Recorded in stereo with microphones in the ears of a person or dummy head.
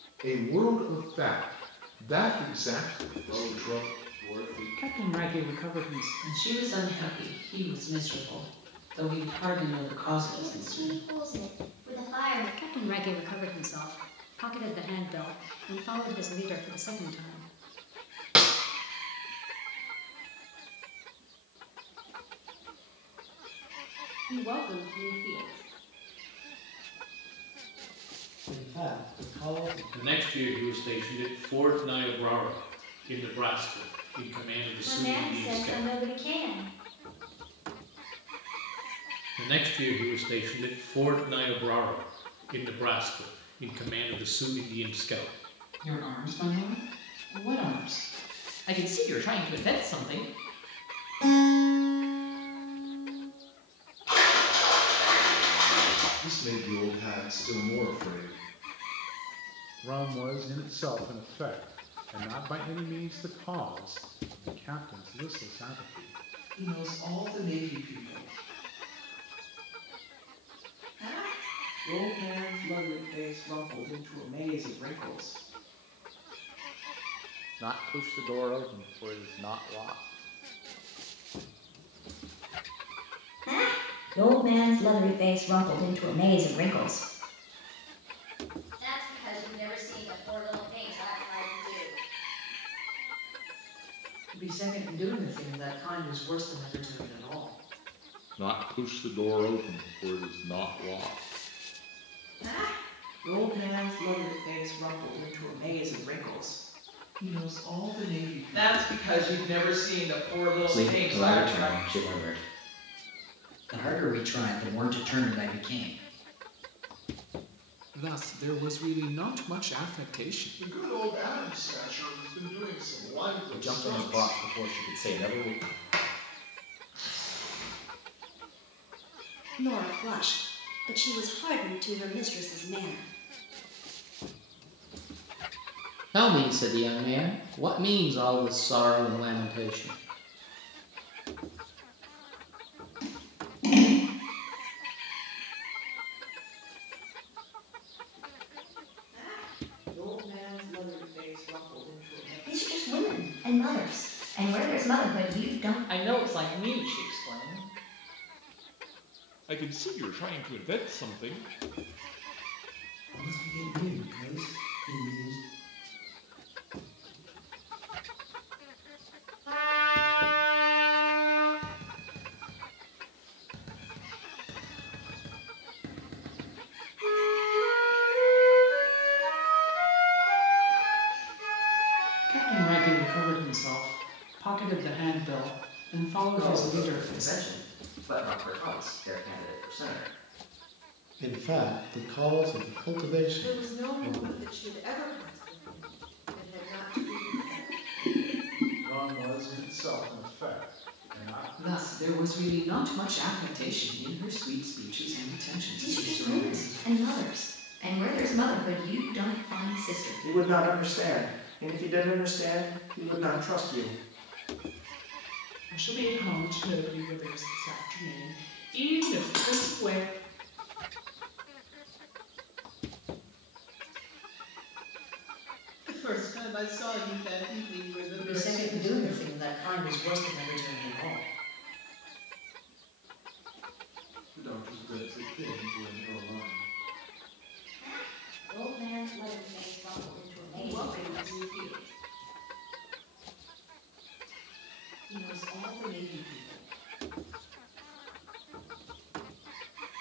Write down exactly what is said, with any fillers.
A world of fact. That exactly is oh, trustworthy. Captain Raggy recovered his... When she was unhappy, he was miserable, though he would hardly know the cause of his misery. With a fire. Captain Raggy recovered himself, pocketed the handbell, and followed his leader for the second time. He welcomed new fields. In fact, the call... The next year he was stationed at Fort Niobrara in Nebraska, in command of the Sudanese cavalry. Nobody can. The next year he was stationed at Fort Niobrara in Nebraska, in command of the Sioux Indian Scout. Your arms, Von Horn? What arms? I can see you're trying to invent something. This made the old hag still more afraid. Rome was in itself an effect, and not by any means the cause of the captain's listless apathy. He knows all the Navy people. The old man's lovely face rumpled into a maze of wrinkles. Not push the door open, for it is not locked. The old man's leathery face rumpled into a maze of wrinkles. That's because you've never seen the poor little things I've tried to do. To be second in doing a thing of that kind is worse than never doing it at all. Not push the door open, for it is not locked. The old man's leathery face rumpled into a maze of wrinkles. He knows all the Navy people. That's because you've never seen the poor little things I've tried. She murmured. The harder we tried, the more determined I became. Thus, there was really not much affectation. The good old Adam Smasher has been doing some lively He jumped on his box before she could say another word. Nora flushed, but she was hardened to her mistress's manner. Tell me, said the young man, what means all this sorrow and lamentation? The old man's leathery face rumpled into a... These are just women and mothers. And where there's motherhood, you don't... I know it's like me, she explained. I can see you're trying to invent something. I must be getting near, because he mused. Captain Raggy recovered himself, pocketed the handbill, and followed well, his leader. Convention, but not for us, their candidate for senator. In fact, the cause of the cultivation... There was no moment that she had ever passed with him that had not to do with her. Rome was in itself an effect, and not... Thus, there was really not much affectation in her sweet speeches and attention to sister women and mothers. And where there's motherhood, you don't find sister. He would not understand, and if he did understand, he would not trust you. I shall be at home to know you were there this afternoon, even if it was where... The first time I saw you that evening, you were the... The second in doing a thing of that kind is worse than never doing it at all. The doctor's lips had thinned into a narrow line. The old man's leathery face rumpled into a maze of new fields. He knows all the Navy people.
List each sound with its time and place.
0.2 s a man speaking: 65° right (ahead or behind), 1.2 m; by 4.0 s 10° left (ahead or behind), 2 m
3.2 s a man speaking: 75° right (ahead or behind), 2 m
4.8 s a woman speaking: 10° right (ahead or behind), 0.7 m
6.2 s a woman speaking: 75° right (ahead or behind), 3 m
10.3 s a woman speaking: 90° right, 2 m
12.6 s a woman speaking: 45° left (ahead or behind), 1.0 m
18.4 s a snare drum: 5° right (ahead or behind), 0.6 m
24.3 s a woman speaking: 10° right (ahead or behind), 0.9 m
28.5 s a man speaking: 25° right (ahead or behind), 3 m
29.9 s a man speaking: 70° right (ahead or behind), 1.7 m
34.8 s a woman speaking: 15° left (ahead or behind), 3 m
39.4 s a man speaking: 55° right (ahead or behind), 0.9 m
45.8 s a woman speaking: 40° left (ahead or behind), 3 m
48.7 s a man speaking: 60° left (ahead or behind), 1.1 m
51.2 s a guitar: 30° right (ahead or behind), 2.5 m
54.1 s a splash: 20° left (ahead or behind), 1.7 m
56.2 s a man speaking: 55° left (ahead or behind), 1.5 m
59.8 s a man speaking: 10° right (ahead or behind), 0.6 m
66.6 s a woman speaking: 85° right, 3 m
71.0 s a woman speaking: 35° right (ahead or behind), 1.5 m
77.6 s a man speaking: 20° right (ahead or behind), 0.5 m
83.5 s a woman speaking: 60° left (ahead or behind), 0.8 m
88.8 s a woman speaking: 75° right (ahead or behind), 3 m
94.3 s a woman speaking: 10° left (ahead or behind), 3 m
98.4 s a man speaking: 35° left (ahead or behind), 0.6 m
102.4 s a woman speaking: 70° right (ahead or behind), 1.6 m
107.2 s a woman speaking: 15° right (ahead or behind), 2.0 m
108.5 s a woman speaking: 60° right (ahead or behind), 2.5 m
110.7 s a man speaking: centre (ahead or behind), 1.0 m
113.7 s a man speaking: 45° left (ahead or behind), 1.7 m
118.0 s a man speaking: 75° right (ahead or behind), 0.7 m
120.6 s a woman speaking: 75° right (ahead or behind), 2 m
123.5 s a man speaking: 40° left (ahead or behind), 0.8 m
125.6 s a sliding door: 60° right (ahead or behind), 1.1 m
129.6 s a woman speaking: 30° left (ahead or behind), 1.3 m
136.1 s a man speaking: 20° right (ahead or behind), 0.6 m
143.0 s scissors: 50° left (ahead or behind), 1.5 m
149.1 s a woman speaking: 45° right (ahead or behind), 2.5 m
152.5 s a woman speaking: 15° right (ahead or behind), 1.8 m
155.9 s a man speaking: 10° right (ahead or behind), 1.4 m
159.5 s a man speaking: 30° left (ahead or behind), 0.5 m
163.1 s a man speaking: 50° left (ahead or behind), 2 m
169.5 s a trumpet: 85° right, 1.4 m
171.6 s tapping: 45° right (ahead or behind), 0.8 m
177.0 s a flute: 65° right (ahead or behind), 3 m
182.3 s a woman speaking: 40° left (ahead or behind), 1.6 m
186.4 s a man speaking: 70° right (ahead or behind), 2 m
191.2 s a man speaking: 60° right (ahead or behind), 1.1 m
193.4 s a woman speaking: 30° left (ahead or behind), 2.5 m
197.0 s boiling: 25° right (ahead or behind), 0.6 m
198.8 s a man speaking: 75° right (ahead or behind), 2 m
201.6 s a man speaking: 70° right (ahead or behind), 1.8 m
205.8 s a woman speaking: 55° right (ahead or behind), 2.0 m
210.2 s a man speaking: 70° right (ahead or behind), 2 m
215.7 s a woman speaking: 55° left (ahead or behind), 1.2 m
219.0 s a dropped coin: 20° left (ahead or behind), 0.8 m
225.9 s a man speaking: centre (ahead or behind), 2 m
228.2 s a woman speaking: 45° left (ahead or behind), 2 m
234.3 s a man speaking: 80° right, 2.5 m
237.8 s a woman speaking: 20° left (ahead or behind), 3 m
240.6 s a woman speaking: 15° left (ahead or behind), 3 m
245.1 s a woman speaking: 65° right (ahead or behind), 2.5 m